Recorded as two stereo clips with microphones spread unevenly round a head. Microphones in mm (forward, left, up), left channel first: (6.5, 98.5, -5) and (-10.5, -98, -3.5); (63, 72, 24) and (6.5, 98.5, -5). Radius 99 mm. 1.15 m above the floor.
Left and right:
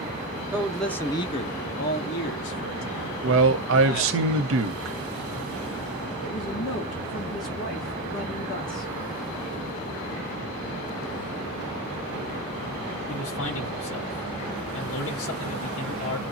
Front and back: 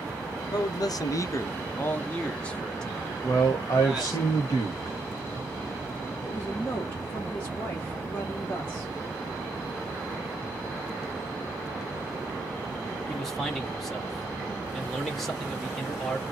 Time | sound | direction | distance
0.5 | a man speaking | 20° right | 0.7 m
3.2 | a man speaking | 90° right | 0.8 m
6.2 | a woman speaking | 40° left | 1.1 m
13.1 | a man speaking | 65° left | 1.6 m